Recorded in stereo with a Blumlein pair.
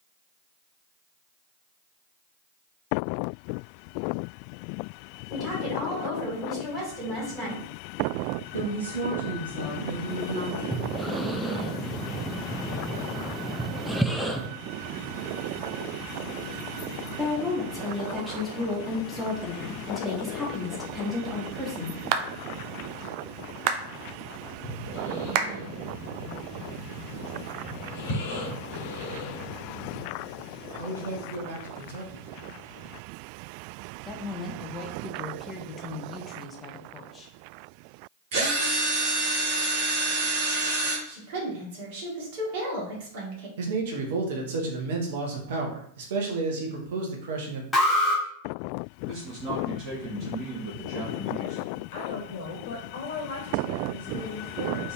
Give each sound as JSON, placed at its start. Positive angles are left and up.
{"t": 5.3, "sound": "a woman speaking", "azimuth_deg": -30, "distance_m": 2.5}
{"t": 8.5, "sound": "a woman speaking", "azimuth_deg": -65, "distance_m": 1.0}
{"t": 10.7, "sound": "breathing", "azimuth_deg": 0, "distance_m": 0.5}
{"t": 17.2, "sound": "a woman speaking", "azimuth_deg": -5, "distance_m": 1.7}
{"t": 22.1, "sound": "a clap", "azimuth_deg": -45, "distance_m": 0.5}
{"t": 24.6, "sound": "breathing", "azimuth_deg": 50, "distance_m": 1.3}
{"t": 30.8, "sound": "a man speaking", "azimuth_deg": -60, "distance_m": 1.2}
{"t": 34.0, "sound": "a woman speaking", "azimuth_deg": 20, "distance_m": 0.8}
{"t": 38.3, "sound": "a drill", "azimuth_deg": -50, "distance_m": 1.5}
{"t": 41.1, "sound": "a woman speaking", "azimuth_deg": -50, "distance_m": 2.0}
{"t": 43.6, "sound": "a man speaking", "azimuth_deg": -55, "distance_m": 1.0}
{"t": 47.7, "sound": "an alarm", "azimuth_deg": 10, "distance_m": 1.6}
{"t": 49.0, "sound": "a man speaking", "azimuth_deg": -25, "distance_m": 1.5}
{"t": 51.9, "sound": "a woman speaking", "azimuth_deg": 50, "distance_m": 1.4}